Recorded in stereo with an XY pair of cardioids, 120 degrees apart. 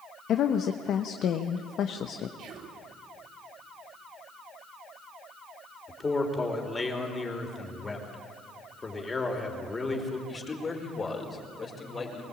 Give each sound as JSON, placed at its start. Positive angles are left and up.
{"t": 0.3, "sound": "a woman speaking", "azimuth_deg": 60, "distance_m": 1.0}
{"t": 2.4, "sound": "whispering", "azimuth_deg": -70, "distance_m": 3.0}
{"t": 5.9, "sound": "a man speaking", "azimuth_deg": 25, "distance_m": 4.0}
{"t": 10.3, "sound": "a man speaking", "azimuth_deg": 35, "distance_m": 4.5}